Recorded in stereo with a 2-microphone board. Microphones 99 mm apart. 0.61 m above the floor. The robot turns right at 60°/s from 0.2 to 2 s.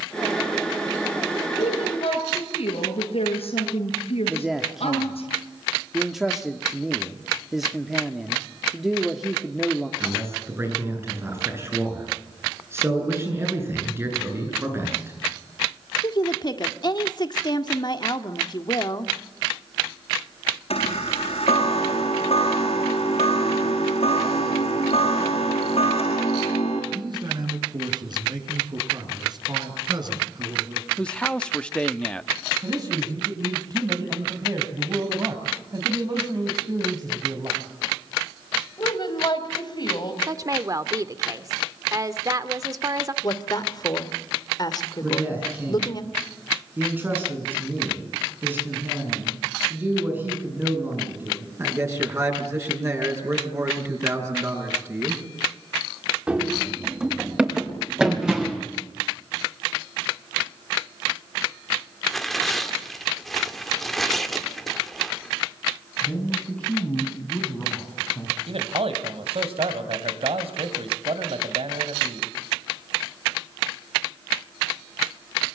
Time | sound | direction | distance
1.6 | a woman speaking | 80° left | 9 m
4.3 | a man speaking | centre (ahead or behind) | 1.5 m
10.0 | a man speaking | 25° right (ahead or behind) | 9 m
16.0 | a woman speaking | 45° left (ahead or behind) | 1.7 m
20.7 | a chime | 80° left | 8 m
26.9 | a man speaking | 45° right (ahead or behind) | 6 m
31.0 | a man speaking | 10° left (ahead or behind) | 0.8 m
32.6 | a man speaking | 40° right (ahead or behind) | 4 m
38.8 | a woman speaking | 45° left (ahead or behind) | 4 m
40.3 | a woman speaking | 35° right (ahead or behind) | 1.4 m
43.2 | a woman speaking | 45° left (ahead or behind) | 2 m
45.0 | a man speaking | 20° right (ahead or behind) | 8 m
51.6 | a man speaking | 30° right (ahead or behind) | 7 m
56.3 | running footsteps | 15° right (ahead or behind) | 6 m
62.1 | tearing paper | centre (ahead or behind) | 2 m
66.0 | a woman speaking | 15° left (ahead or behind) | 6 m
68.5 | a man speaking | 75° right (ahead or behind) | 3 m